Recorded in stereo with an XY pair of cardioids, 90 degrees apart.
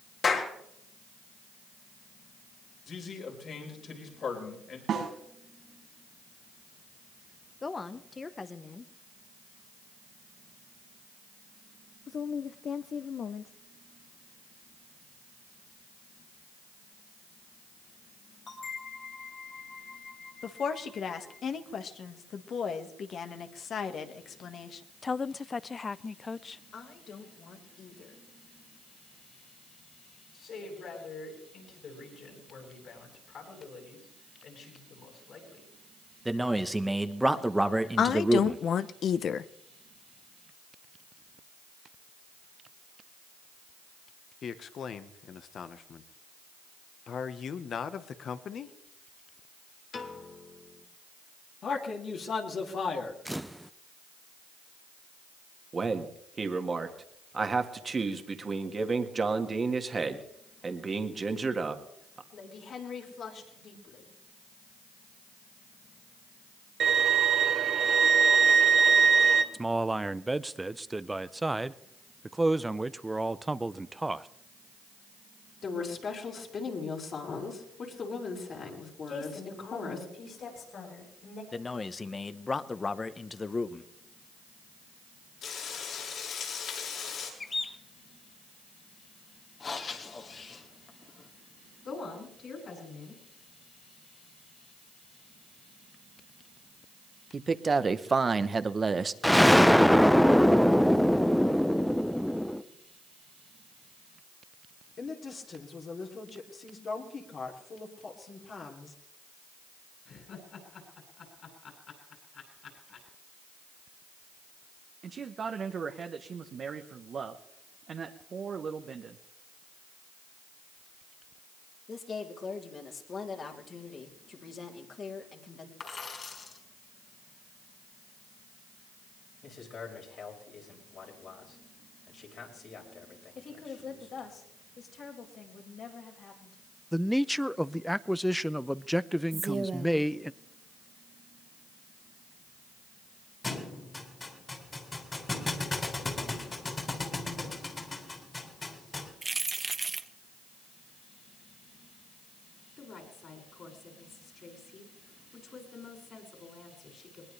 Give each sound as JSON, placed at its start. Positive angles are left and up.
{"t": 0.2, "sound": "a clap", "azimuth_deg": 45, "distance_m": 3.5}
{"t": 2.9, "sound": "a man speaking", "azimuth_deg": 55, "distance_m": 5.0}
{"t": 4.9, "sound": "a snare drum", "azimuth_deg": -70, "distance_m": 4.5}
{"t": 7.6, "sound": "a woman speaking", "azimuth_deg": 35, "distance_m": 1.2}
{"t": 12.1, "sound": "a woman speaking", "azimuth_deg": 60, "distance_m": 0.7}
{"t": 18.5, "sound": "a bell", "azimuth_deg": 55, "distance_m": 3.5}
{"t": 20.4, "sound": "a woman speaking", "azimuth_deg": 60, "distance_m": 1.7}
{"t": 25.0, "sound": "a woman speaking", "azimuth_deg": 35, "distance_m": 0.6}
{"t": 26.7, "sound": "a woman speaking", "azimuth_deg": 65, "distance_m": 5.0}
{"t": 30.3, "sound": "a man speaking", "azimuth_deg": 65, "distance_m": 9.5}
{"t": 36.2, "sound": "a man speaking", "azimuth_deg": -10, "distance_m": 1.2}
{"t": 38.0, "sound": "a woman speaking", "azimuth_deg": 65, "distance_m": 0.8}
{"t": 44.4, "sound": "a man speaking", "azimuth_deg": 60, "distance_m": 1.2}
{"t": 49.9, "sound": "a piano", "azimuth_deg": 55, "distance_m": 2.0}
{"t": 51.6, "sound": "a man speaking", "azimuth_deg": 60, "distance_m": 3.0}
{"t": 53.2, "sound": "a camera shutter", "azimuth_deg": -5, "distance_m": 0.6}
{"t": 55.7, "sound": "a man speaking", "azimuth_deg": -35, "distance_m": 1.8}
{"t": 62.3, "sound": "a woman speaking", "azimuth_deg": 65, "distance_m": 6.0}
{"t": 66.8, "sound": "a violin", "azimuth_deg": -70, "distance_m": 1.9}
{"t": 69.5, "sound": "a man speaking", "azimuth_deg": -15, "distance_m": 0.6}
{"t": 75.6, "sound": "a woman speaking", "azimuth_deg": 55, "distance_m": 5.0}
{"t": 79.1, "sound": "a woman speaking", "azimuth_deg": 65, "distance_m": 9.0}
{"t": 81.5, "sound": "a man speaking", "azimuth_deg": 30, "distance_m": 1.0}
{"t": 85.4, "sound": "frying", "azimuth_deg": 70, "distance_m": 9.5}
{"t": 87.4, "sound": "a bird", "azimuth_deg": 25, "distance_m": 1.2}
{"t": 89.6, "sound": "breathing", "azimuth_deg": 50, "distance_m": 2.5}
{"t": 91.8, "sound": "a woman speaking", "azimuth_deg": 55, "distance_m": 7.5}
{"t": 97.3, "sound": "a man speaking", "azimuth_deg": -35, "distance_m": 1.1}
{"t": 99.2, "sound": "an explosion", "azimuth_deg": 5, "distance_m": 0.8}
{"t": 105.0, "sound": "a woman speaking", "azimuth_deg": 50, "distance_m": 3.0}
{"t": 110.0, "sound": "laughter", "azimuth_deg": 60, "distance_m": 9.5}
{"t": 115.0, "sound": "a man speaking", "azimuth_deg": -50, "distance_m": 1.1}
{"t": 121.9, "sound": "a woman speaking", "azimuth_deg": 50, "distance_m": 3.5}
{"t": 125.8, "sound": "a dropped coin", "azimuth_deg": 45, "distance_m": 5.0}
{"t": 129.4, "sound": "a man speaking", "azimuth_deg": 60, "distance_m": 5.5}
{"t": 133.3, "sound": "a woman speaking", "azimuth_deg": 65, "distance_m": 5.5}
{"t": 136.9, "sound": "a man speaking", "azimuth_deg": 5, "distance_m": 0.6}
{"t": 139.3, "sound": "a woman speaking", "azimuth_deg": -30, "distance_m": 1.9}
{"t": 143.4, "sound": "a thud", "azimuth_deg": 30, "distance_m": 3.5}
{"t": 149.2, "sound": "keys jangling", "azimuth_deg": -25, "distance_m": 1.0}
{"t": 152.8, "sound": "a woman speaking", "azimuth_deg": 50, "distance_m": 6.5}